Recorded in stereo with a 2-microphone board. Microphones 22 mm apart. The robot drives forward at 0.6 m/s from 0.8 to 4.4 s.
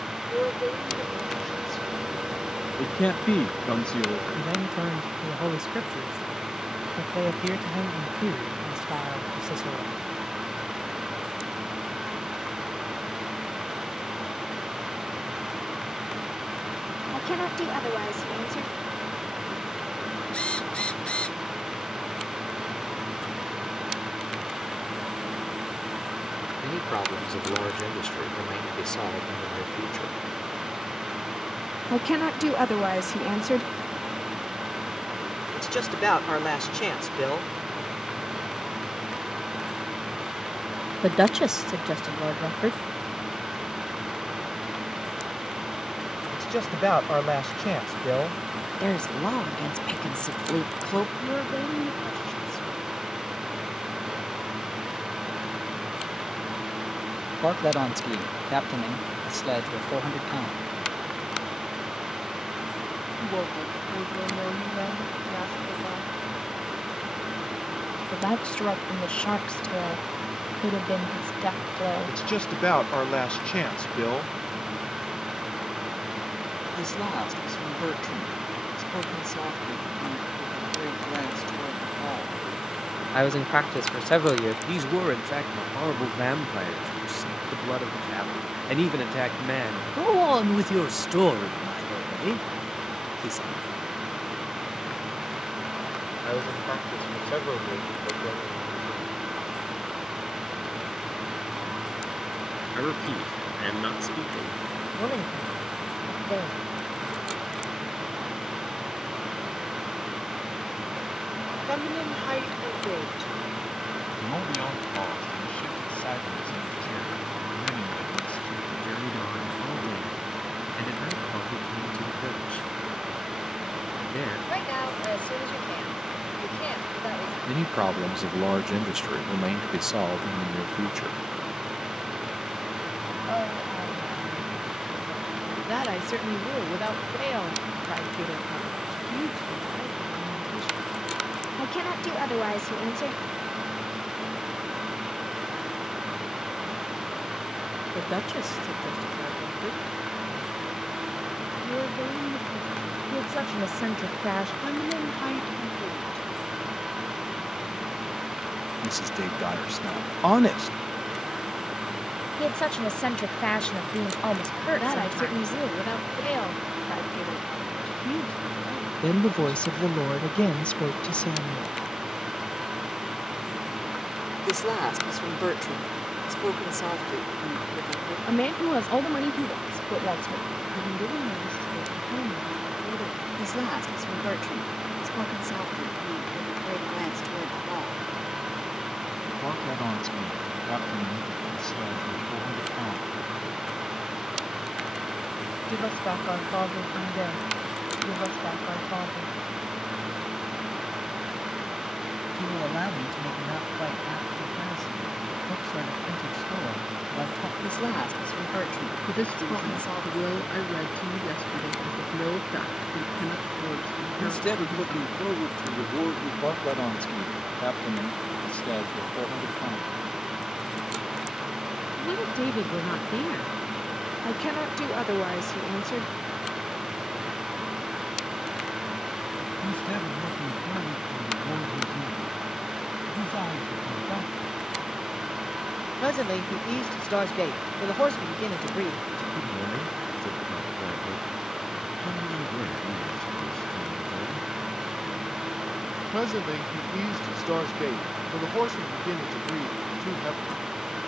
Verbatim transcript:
It can't be concealed. He then turned to the Holy Scriptures, but they appeared to him in theory in the style of Cicero. I cannot do otherwise, he answered. Many problems of large industry remain to be solved in the near future. I cannot do otherwise, he answered. It's just about our last chance, Bill. The Duchess, suggested Lord Rufford. It's just about our last chance, Bill. There's law against Pickens's fleet, Cloak. You're evading the questions. Clark led on ski, captaining a sledge with four hundred pound. You won't let the crew go know you then? He asked with a laugh. For that stroke from the shark's tail could have been his death blow. It's just about our last chance, Bill. This last was from Bertram, spoken softly and with a hurried glance toward the hall. I was in practice for several years. These were, in fact, horrible vampires which sucked the blood of the cattle, and even attacked man. Go on with your story, my boy, he said. I was in practice for several years before joining the Queen. I repeat, I am not speaking. Wilmington, up there. Feminine height and weight. De Morbihan paused and shifted sideways in her chair, grinning like a mischief. Carried on all day, and at nightfall we came to the Birch. There... Right now, or as soon as you can. You can't without your... Many problems of large industry remain to be solved in the near future. Oh, I know, she said. That I certainly will, without fail, cried Theodore Cartledge, hugely delighted at the invitation. I cannot do otherwise, he answered. The Duchess, suggested Lord Rufford. You're evading the question. He had such an eccentric crash. Feminine height and weight. Missus Dave Dyer snapped. Honest! He had such an eccentric fashion of being almost curt. That sometimes. I certainly will, without fail, cried Theodore Cartledge, hugely delighted. Then the voice of the Lord again spoke to Samuel. This last was from Bertram, spoken softly and with a hurt. A man who has all the money he wants, but wants more. Having given notice to their companions before they left. This last was from Bertram, spoken softly and with a hurried glance toward the hall. Clark led on ski, captaining a sledge with four hundred pound. Give us back our father, Anglais. Give us back our father. If you will allow me to make a not quite apt comparison, the books are the printed store, but cut. This last was from Bertram. For this reason, the will I read to you yesterday is of no effect and cannot force the inheritance. Instead of looking forward to reward with... Clark led on ski, captaining a sledge with four hundred pound. What if David were not there? I cannot do otherwise, he answered. Instead of looking forward to reward his evil, he desires to come back to it. Presently he eased Star's gait, for the horse was beginning to breathe. Good morning, said Clark quietly. Upon my word, you must be a strong boy. Presently he eased Star's gait, for the horse was beginning to breathe too heavily.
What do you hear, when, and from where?
0.2 s a woman speaking: 10° left (ahead or behind); by 2.0 s 15° left (ahead or behind)
2.8 s a man speaking: 75° left (ahead or behind); by 4.2 s 35° left (ahead or behind)
4.3 s a man speaking: 35° right (ahead or behind); by 10.0 s 30° right (ahead or behind)
17.1 s a woman speaking: 20° left (ahead or behind)
20.3 s a drill: 55° left (ahead or behind)
26.6 s a man speaking: 35° left (ahead or behind)
31.9 s a woman speaking: 5° right (ahead or behind)
35.5 s a man speaking: 25° left (ahead or behind)
41.0 s a woman speaking: 25° right (ahead or behind)
46.3 s a man speaking: 10° left (ahead or behind)
48.8 s a woman speaking: 50° left (ahead or behind)
51.2 s a woman speaking: 25° left (ahead or behind)
57.4 s a man speaking: centre (ahead or behind)
63.2 s a woman speaking: 55° left (ahead or behind)
68.1 s a woman speaking: 60° left (ahead or behind)
72.1 s a man speaking: 55° left (ahead or behind)
76.7 s a woman speaking: 30° left (ahead or behind)
83.1 s a man speaking: 40° left (ahead or behind)
84.7 s a man speaking: centre (ahead or behind)
90.0 s a man speaking: 10° right (ahead or behind)
96.2 s a man speaking: 80° left
102.8 s a man speaking: 20° left (ahead or behind)
105.0 s a woman speaking: 60° left (ahead or behind)
111.7 s a woman speaking: 15° right (ahead or behind)
114.2 s a man speaking: 75° left (ahead or behind)
118.7 s a man speaking: 60° left (ahead or behind)
124.5 s a woman speaking: 85° left
127.5 s a man speaking: 20° right (ahead or behind)
133.3 s a woman speaking: 10° left (ahead or behind)
135.7 s a woman speaking: 5° right (ahead or behind)
141.6 s a woman speaking: 30° left (ahead or behind)
147.9 s a woman speaking: 15° right (ahead or behind)
151.6 s a woman speaking: 80° left
153.1 s a woman speaking: 20° right (ahead or behind)
154.6 s a woman speaking: 40° left (ahead or behind)
158.8 s a man speaking: centre (ahead or behind)
162.4 s a woman speaking: 45° left (ahead or behind)
164.8 s a woman speaking: 70° left (ahead or behind)
169.0 s a woman speaking: 70° left (ahead or behind)
174.4 s a woman speaking: 10° left (ahead or behind)
178.3 s a woman speaking: 70° left (ahead or behind)
180.7 s a woman speaking: 60° left (ahead or behind)
183.4 s a woman speaking: 10° left (ahead or behind)
189.4 s a man speaking: 25° left (ahead or behind)
195.7 s a woman speaking: 80° left
202.3 s a man speaking: 15° left (ahead or behind)
207.6 s a woman speaking: 75° left (ahead or behind)
209.1 s a woman speaking: 80° left
214.2 s a man speaking: 60° left (ahead or behind)
216.4 s a man speaking: 80° left
222.0 s a woman speaking: 75° left (ahead or behind)
224.2 s a woman speaking: 20° left (ahead or behind)
229.6 s a man speaking: 75° left (ahead or behind)
236.0 s a man speaking: 50° left (ahead or behind)
239.3 s a man speaking: 30° left (ahead or behind)
246.1 s a man speaking: 15° right (ahead or behind)